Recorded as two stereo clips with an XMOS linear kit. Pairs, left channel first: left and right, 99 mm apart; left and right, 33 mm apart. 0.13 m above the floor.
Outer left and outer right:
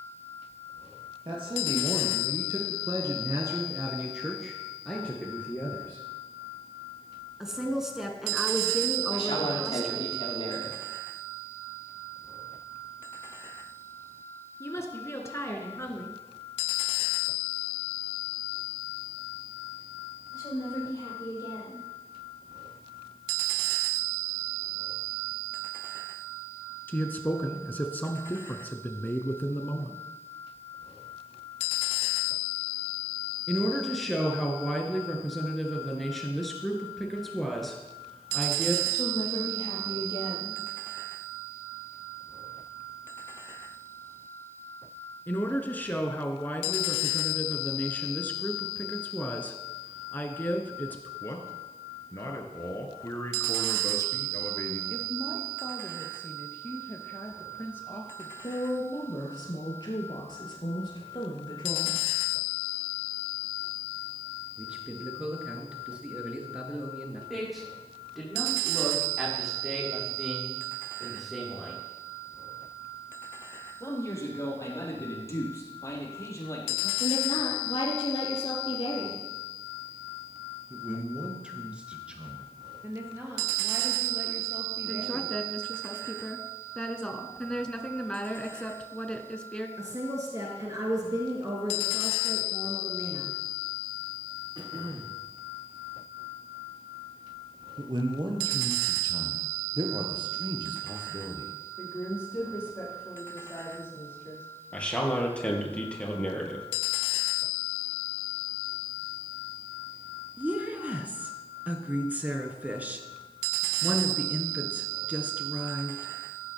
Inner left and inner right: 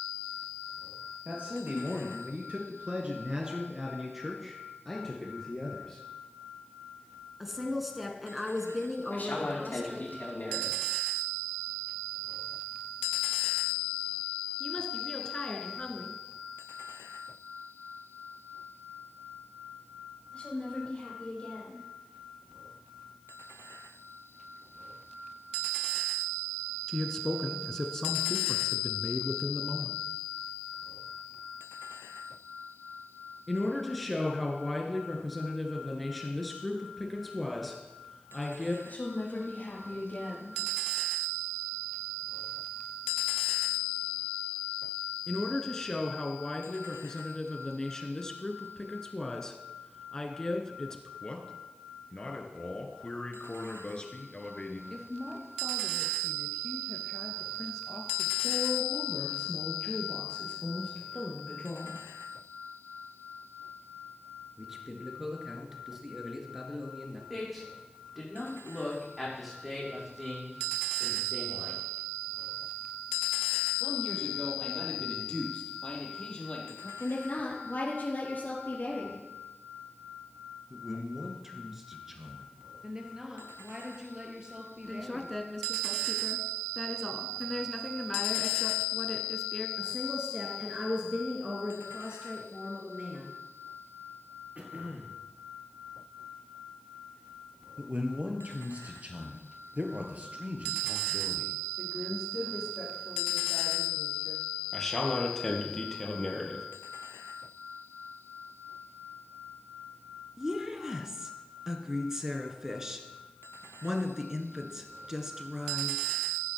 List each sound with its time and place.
1.2 s a man speaking: 60° right (ahead or behind), 3 m; by 6.0 s 25° left (ahead or behind), 2.5 m
7.4 s a woman speaking: 5° right (ahead or behind), 1.3 m
9.1 s a man speaking: 75° left (ahead or behind), 5.5 m
14.6 s a woman speaking: 30° left (ahead or behind), 1.8 m
20.3 s a woman speaking: 35° left (ahead or behind), 5.5 m
26.9 s a man speaking: 20° left (ahead or behind), 1.2 m
33.5 s a woman speaking: centre (ahead or behind), 1.8 m
38.9 s a woman speaking: 65° left (ahead or behind), 5 m
45.3 s a woman speaking: 20° left (ahead or behind), 1.4 m
51.2 s a man speaking: 30° left (ahead or behind), 1.7 m
54.9 s a woman speaking: 20° left (ahead or behind), 2.5 m
58.4 s a woman speaking: 45° left (ahead or behind), 2.5 m
64.6 s a man speaking: 10° right (ahead or behind), 2.5 m
67.3 s a man speaking: centre (ahead or behind), 6.5 m
73.8 s a man speaking: 30° left (ahead or behind), 4 m
77.0 s a woman speaking: 70° left (ahead or behind), 3.5 m
80.7 s a man speaking: 10° right (ahead or behind), 2.0 m
82.8 s a woman speaking: 25° right (ahead or behind), 2.5 m
84.9 s a woman speaking: 10° left (ahead or behind), 1.1 m
89.8 s a woman speaking: 40° right (ahead or behind), 2 m
94.5 s throat clearing: 50° right (ahead or behind), 2 m
97.8 s a man speaking: 50° right (ahead or behind), 1.9 m
101.8 s a woman speaking: 25° left (ahead or behind), 5 m
104.7 s a man speaking: 10° left (ahead or behind), 2.5 m
110.4 s a woman speaking: 15° right (ahead or behind), 1.6 m